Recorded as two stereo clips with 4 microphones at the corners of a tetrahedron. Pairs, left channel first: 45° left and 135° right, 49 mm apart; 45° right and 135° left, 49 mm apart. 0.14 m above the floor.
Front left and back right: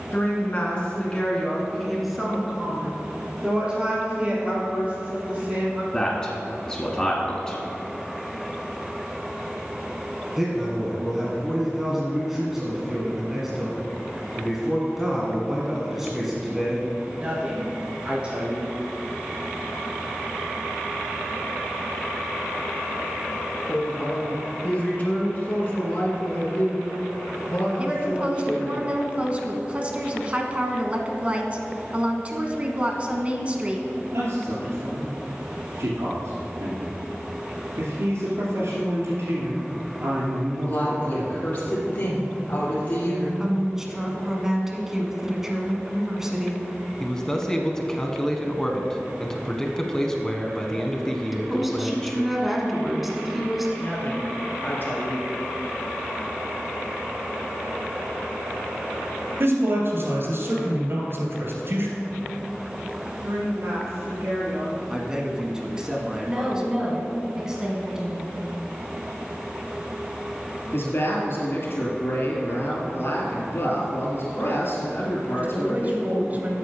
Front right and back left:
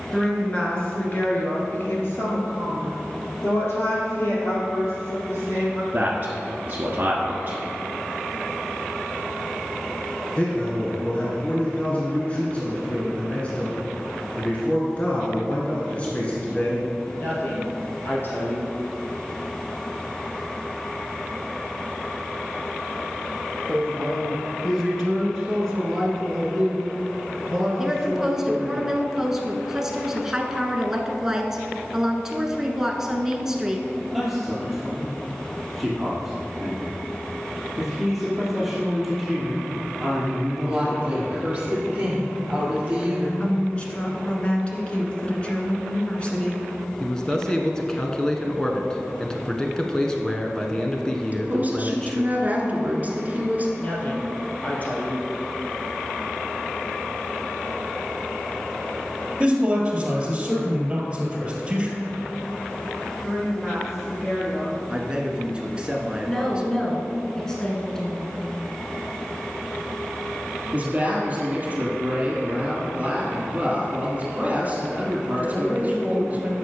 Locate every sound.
0.1 s a woman speaking: 25° left, 2 m; by 5.8 s 75° right, 6 m
5.9 s a man speaking: 105° left, 1.4 m
10.4 s a man speaking: 60° right, 1.8 m
17.1 s a woman speaking: 70° right, 2.5 m
23.7 s a man speaking: 50° left, 1.9 m
27.8 s a woman speaking: 160° right, 1.1 m
34.1 s a man speaking: 140° right, 3 m
40.6 s a woman speaking: 70° left, 2 m
43.4 s a woman speaking: 65° right, 1.4 m
47.0 s a man speaking: straight ahead, 1.0 m
51.3 s a woman speaking: 140° left, 1.4 m
53.8 s a woman speaking: 5° left, 2.5 m
59.4 s a man speaking: 160° right, 2.5 m
63.2 s a woman speaking: 130° right, 3 m
64.9 s a man speaking: 175° left, 1.3 m
66.3 s a woman speaking: 95° right, 1.6 m
70.7 s a man speaking: 75° left, 3 m
75.4 s a woman speaking: 175° right, 1.9 m